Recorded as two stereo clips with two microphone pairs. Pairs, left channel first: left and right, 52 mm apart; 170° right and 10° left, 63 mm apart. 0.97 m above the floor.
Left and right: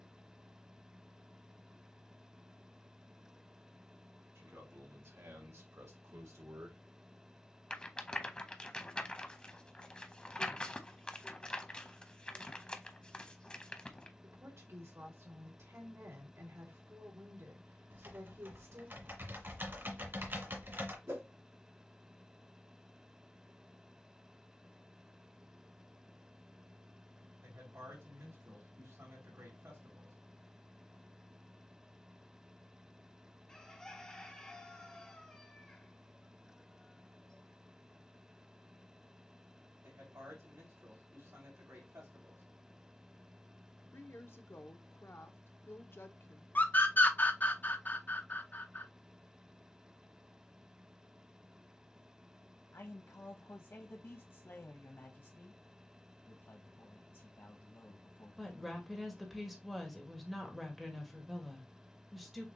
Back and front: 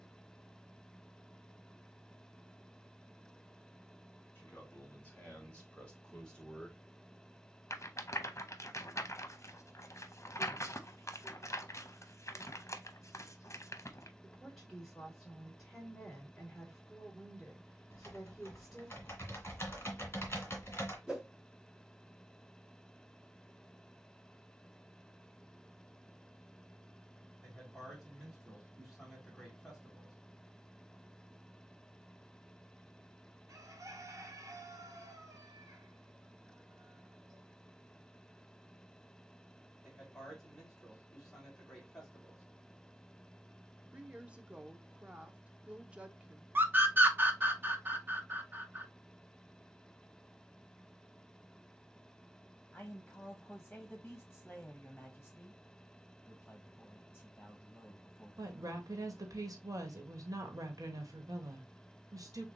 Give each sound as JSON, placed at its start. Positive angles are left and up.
{"t": 4.3, "sound": "a man speaking", "azimuth_deg": -105, "distance_m": 2.5}
{"t": 7.7, "sound": "a rattle", "azimuth_deg": 160, "distance_m": 0.6}
{"t": 14.2, "sound": "a woman speaking", "azimuth_deg": -80, "distance_m": 3.0}
{"t": 17.9, "sound": "typing on a keyboard", "azimuth_deg": -120, "distance_m": 1.5}
{"t": 21.1, "sound": "a whoosh", "azimuth_deg": -70, "distance_m": 1.5}
{"t": 27.4, "sound": "a man speaking", "azimuth_deg": -75, "distance_m": 2.5}
{"t": 33.5, "sound": "a bird", "azimuth_deg": 15, "distance_m": 0.7}
{"t": 39.8, "sound": "a man speaking", "azimuth_deg": -90, "distance_m": 2.5}
{"t": 43.9, "sound": "a woman speaking", "azimuth_deg": 75, "distance_m": 0.7}
{"t": 46.5, "sound": "a scream", "azimuth_deg": 55, "distance_m": 0.6}
{"t": 52.7, "sound": "a man speaking", "azimuth_deg": 115, "distance_m": 0.8}
{"t": 58.4, "sound": "a woman speaking", "azimuth_deg": -5, "distance_m": 1.3}